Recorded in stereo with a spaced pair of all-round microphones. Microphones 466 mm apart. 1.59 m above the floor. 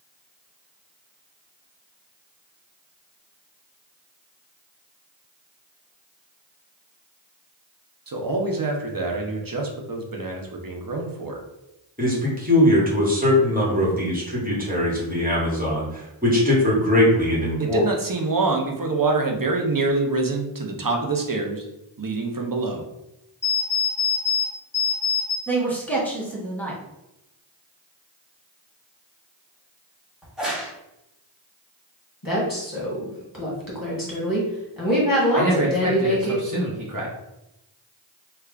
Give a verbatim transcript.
So always after that, I knew just what those bananas were being grown for. It is peculiar to a certain number of these tributaries of the Amazon, which differ greatly in It did not importance. seem long before the water had very nearly risen to the top of the stairs leading from below. They were sketches in the night. That's so, Bluff declared sturdily. And we've had I lots never of dandy expected it so vacations. soon, he cried.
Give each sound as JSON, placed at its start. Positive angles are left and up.
{"t": 8.1, "sound": "a man speaking", "side_deg": -45, "distance_m": 0.6}
{"t": 12.0, "sound": "a man speaking", "side_deg": -20, "distance_m": 1.2}
{"t": 17.6, "sound": "a man speaking", "side_deg": -45, "distance_m": 0.6}
{"t": 23.4, "sound": "an alarm clock", "side_deg": 25, "distance_m": 1.1}
{"t": 25.5, "sound": "a man speaking", "side_deg": 5, "distance_m": 1.0}
{"t": 30.2, "sound": "a crack", "side_deg": 0, "distance_m": 1.0}
{"t": 32.2, "sound": "a woman speaking", "side_deg": 45, "distance_m": 1.6}
{"t": 35.3, "sound": "a man speaking", "side_deg": -40, "distance_m": 0.7}